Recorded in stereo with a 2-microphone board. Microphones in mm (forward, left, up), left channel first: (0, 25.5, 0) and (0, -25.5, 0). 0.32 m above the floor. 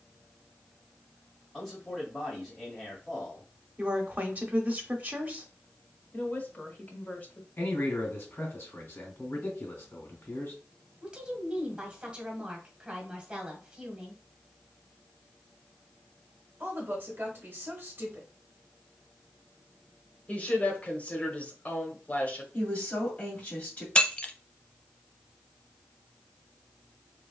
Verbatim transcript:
Unsupported bodies in air fall. You are acquainted with the scriptures? In a whisper he conversed with any reader of this preface, for example, ridiculous though it appears. What do you mean by such a remark? Cried Marcella, fuming. All the books have got to be so stupid. He should have considered his own flesh. He was so anxious to...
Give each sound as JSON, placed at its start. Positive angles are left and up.
{"t": 1.5, "sound": "a man speaking", "side_deg": 15, "distance_m": 1.6}
{"t": 3.8, "sound": "a woman speaking", "side_deg": -35, "distance_m": 1.0}
{"t": 6.1, "sound": "a woman speaking", "side_deg": 35, "distance_m": 1.3}
{"t": 7.6, "sound": "a man speaking", "side_deg": 40, "distance_m": 2.5}
{"t": 11.0, "sound": "a woman speaking", "side_deg": -25, "distance_m": 1.3}
{"t": 16.6, "sound": "a woman speaking", "side_deg": -40, "distance_m": 1.2}
{"t": 20.3, "sound": "a woman speaking", "side_deg": 30, "distance_m": 1.1}
{"t": 22.5, "sound": "a woman speaking", "side_deg": 30, "distance_m": 2.0}
{"t": 23.9, "sound": "breaking glass", "side_deg": 20, "distance_m": 0.5}